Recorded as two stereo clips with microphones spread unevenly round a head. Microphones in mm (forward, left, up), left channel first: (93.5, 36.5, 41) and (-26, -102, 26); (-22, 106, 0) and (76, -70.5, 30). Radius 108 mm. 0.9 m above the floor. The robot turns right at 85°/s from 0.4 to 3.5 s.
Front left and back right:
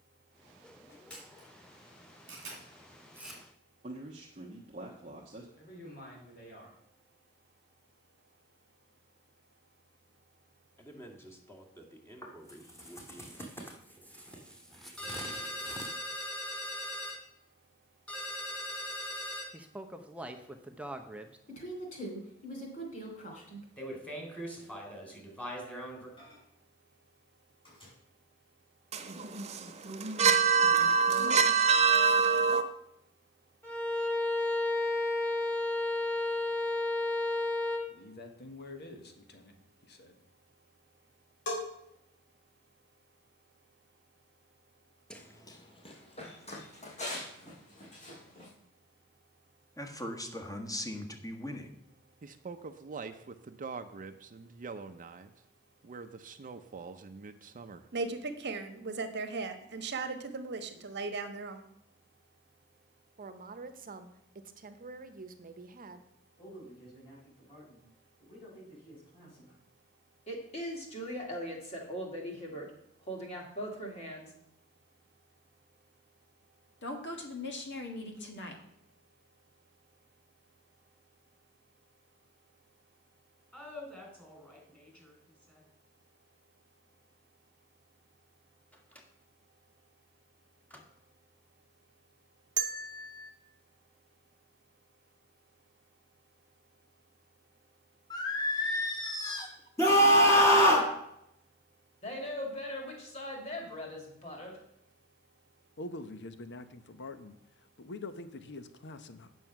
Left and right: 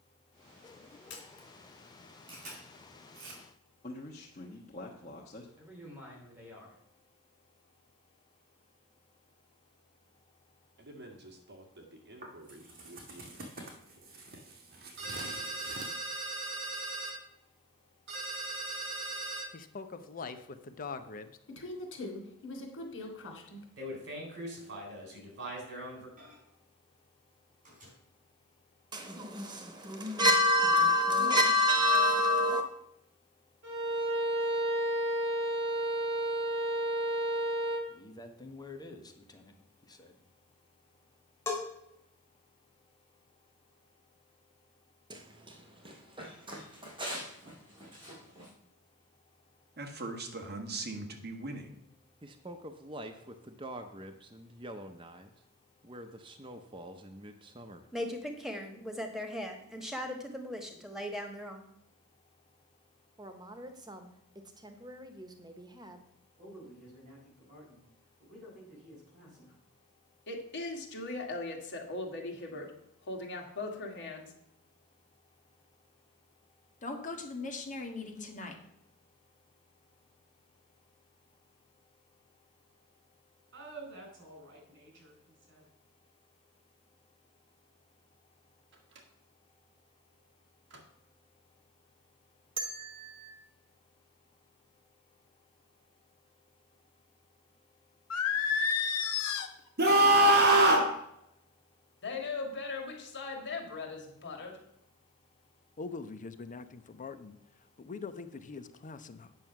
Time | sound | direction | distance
1.1 | a camera shutter | 130° left | 3 m
3.8 | a man speaking | 175° left | 1.0 m
5.6 | a man speaking | 20° left | 4 m
10.8 | a man speaking | 25° right | 2 m
12.2 | footsteps | 20° right | 3 m
15.0 | a ringtone | 35° right | 6.5 m
19.5 | a man speaking | 150° left | 0.8 m
21.5 | a woman speaking | 100° left | 3 m
23.8 | a man speaking | 35° right | 4 m
26.2 | a microwave | 10° right | 5.5 m
28.9 | a chime | 100° right | 0.7 m
33.6 | a violin | 35° right | 3 m
37.9 | a man speaking | 60° left | 1.5 m
41.5 | a bell | 40° left | 4 m
45.1 | running footsteps | 25° right | 1.0 m
49.8 | a man speaking | 25° right | 1.6 m
52.2 | a man speaking | 130° right | 0.6 m
57.9 | a woman speaking | 150° right | 1.1 m
63.2 | a woman speaking | 135° right | 1.0 m
66.4 | a man speaking | 10° right | 6.5 m
70.3 | a woman speaking | 110° left | 2 m
76.8 | a woman speaking | 75° left | 1.9 m
83.5 | a woman speaking | 35° right | 4.5 m
88.7 | a microwave | 35° right | 1.6 m
92.6 | a bell | 125° right | 0.9 m
98.1 | singing | 120° left | 0.9 m
99.8 | a scream | 25° right | 2 m
102.0 | a woman speaking | 105° left | 2.5 m
105.8 | a man speaking | 75° left | 0.8 m